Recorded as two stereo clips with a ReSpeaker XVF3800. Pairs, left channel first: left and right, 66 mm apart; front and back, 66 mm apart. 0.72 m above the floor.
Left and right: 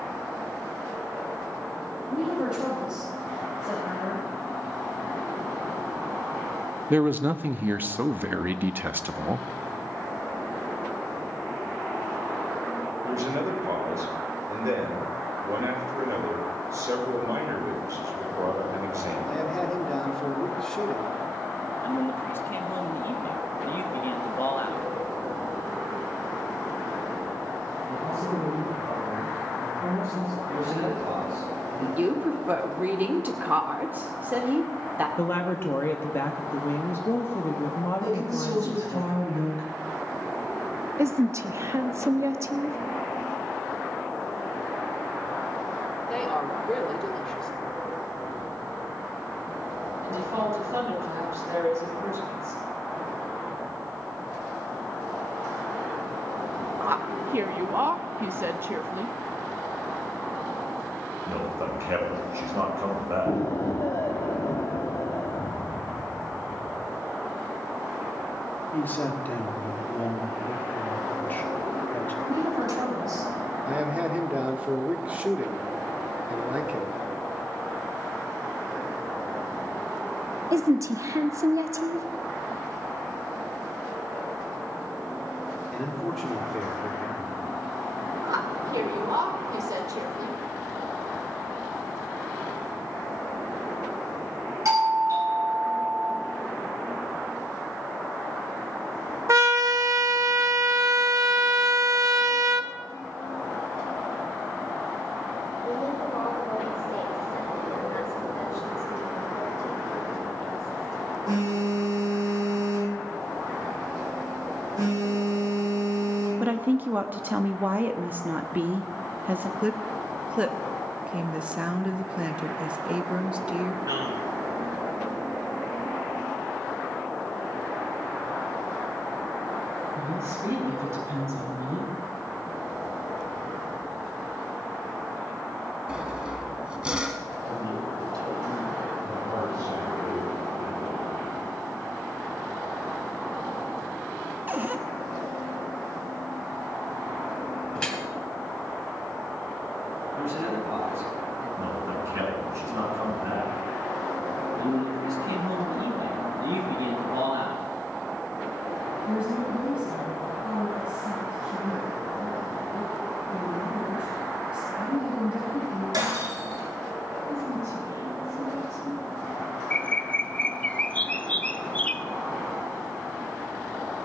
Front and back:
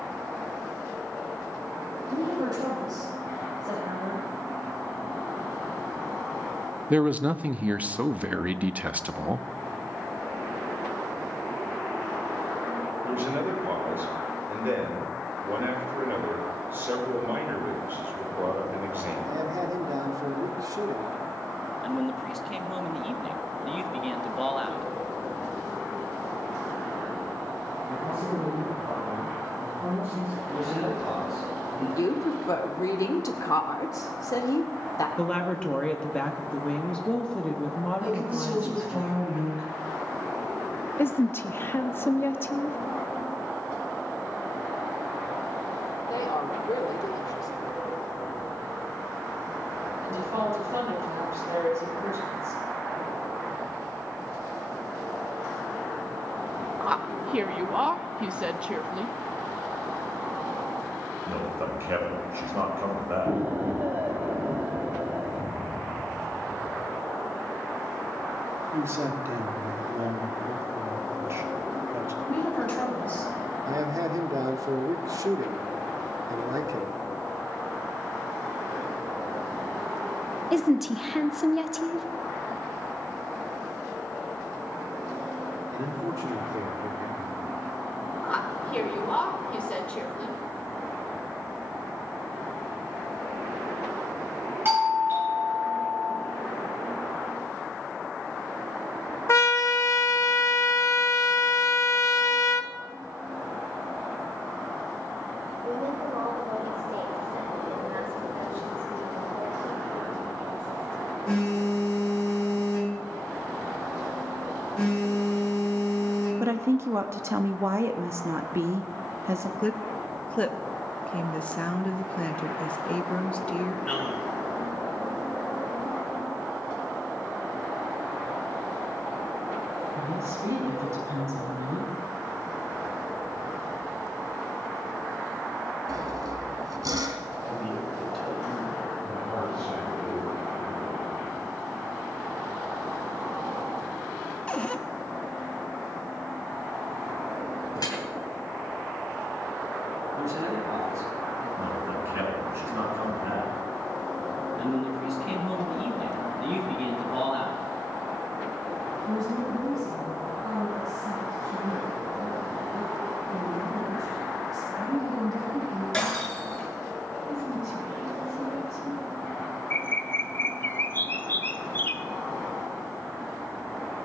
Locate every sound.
2.1 s a woman speaking: 165° right, 4.5 m
6.9 s a man speaking: 125° right, 0.5 m
13.0 s a man speaking: 125° right, 3 m
19.2 s a man speaking: 170° left, 1.6 m
21.8 s a man speaking: 85° left, 1.2 m
27.9 s a man speaking: 125° right, 8.5 m
30.5 s a man speaking: 95° right, 6.5 m
32.0 s a woman speaking: 30° right, 1.7 m
35.2 s a woman speaking: 70° left, 1.2 m
38.0 s a woman speaking: 110° right, 5.5 m
41.0 s a woman speaking: 50° right, 0.8 m
46.1 s a woman speaking: 10° left, 1.8 m
50.0 s a woman speaking: 135° right, 6 m
56.8 s a woman speaking: 115° right, 0.6 m
61.3 s a man speaking: 130° right, 4 m
63.2 s an explosion: 125° left, 1.1 m
68.7 s a man speaking: 145° left, 1.7 m
72.2 s a woman speaking: 70° right, 5 m
73.7 s a man speaking: 155° right, 1.3 m
80.5 s a woman speaking: 95° right, 0.7 m
85.7 s a man speaking: 175° left, 2 m
88.2 s a woman speaking: 70° right, 2.5 m
94.7 s a doorbell: 120° right, 4.5 m
99.3 s a trumpet: 45° right, 0.9 m
105.6 s a woman speaking: 150° left, 3 m
111.2 s a phone buzzing: 80° right, 8 m
116.4 s a woman speaking: 145° right, 0.7 m
119.6 s a woman speaking: 40° right, 0.8 m
123.8 s a man speaking: 85° right, 9.5 m
129.9 s a woman speaking: 135° right, 6 m
135.9 s sawing: 165° right, 1.5 m
137.4 s a man speaking: 90° right, 7 m
139.0 s a man speaking: 80° right, 8 m
144.5 s a cupboard door: 55° right, 0.8 m
147.8 s dripping: 15° left, 2.5 m
150.2 s a man speaking: 140° right, 5 m
151.6 s a man speaking: 130° right, 7.5 m
154.6 s a man speaking: 95° right, 8 m
159.1 s a woman speaking: 160° right, 5 m
165.9 s breaking glass: 80° right, 7 m
167.3 s a woman speaking: 100° right, 9 m
169.7 s a bird: 35° left, 0.7 m